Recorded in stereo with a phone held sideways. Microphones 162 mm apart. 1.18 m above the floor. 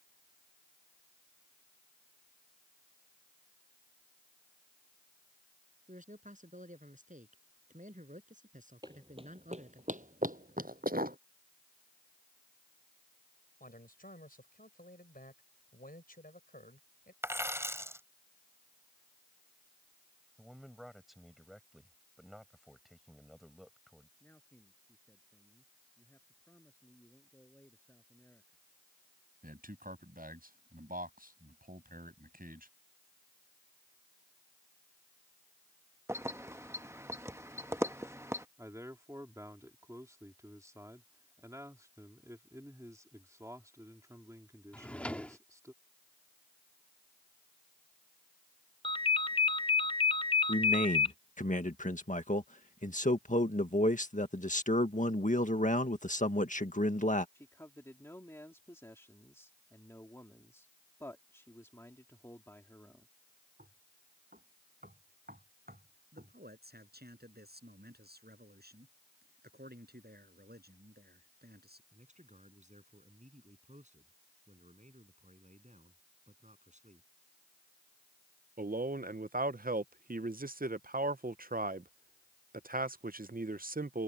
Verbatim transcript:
There is no possibility of a mistake. The man who wrote this epistle could have been none other than... Modern astronomers have calculated back when it should have occurred. It... The woman brought it to me directly, but not before taking another look toward... Now, Phoenix, he said firmly, you have to promise me you won't go away to South America. They had two carpet bags, and a box, and a pole parrot in the cage. I therefore bound it closely to his side, and asked him if in his exhausted and trembling condition he was still... Remain, commanded Prince Michael, in so potent a voice that the disturbed one wheeled around with a somewhat chagrined laugh. She coveted no man's possessions, and no woman's, but she was minded to hold by her own. The poets have chanted this momentous revolution. According to their religion, their fantasy. An extra guard was therefore immediately posted when the remainder of the party lay down, but not for sleep. Alone and without help, he resisted a powerful tribe, a task which is neither simple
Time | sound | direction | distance
5.9 | a man speaking | 50° right (ahead or behind) | ?
8.8 | running footsteps | 25° right (ahead or behind) | ?
13.6 | a man speaking | 60° left (ahead or behind) | ?
17.2 | a dropped coin | 15° right (ahead or behind) | ?
20.4 | a man speaking | centre (ahead or behind) | ?
24.2 | a man speaking | 10° left (ahead or behind) | ?
29.4 | a man speaking | 60° right (ahead or behind) | ?
36.1 | keys jangling | 15° right (ahead or behind) | ?
38.6 | a man speaking | 20° right (ahead or behind) | ?
44.7 | a drawer | 10° left (ahead or behind) | ?
48.8 | a ringtone | 30° left (ahead or behind) | ?
50.5 | a man speaking | 50° left (ahead or behind) | ?
57.4 | a man speaking | 15° left (ahead or behind) | ?
63.6 | knocking | 65° right (ahead or behind) | ?
66.1 | a man speaking | 75° right (ahead or behind) | ?
71.9 | a man speaking | 45° right (ahead or behind) | ?
78.6 | a man speaking | 60° right (ahead or behind) | ?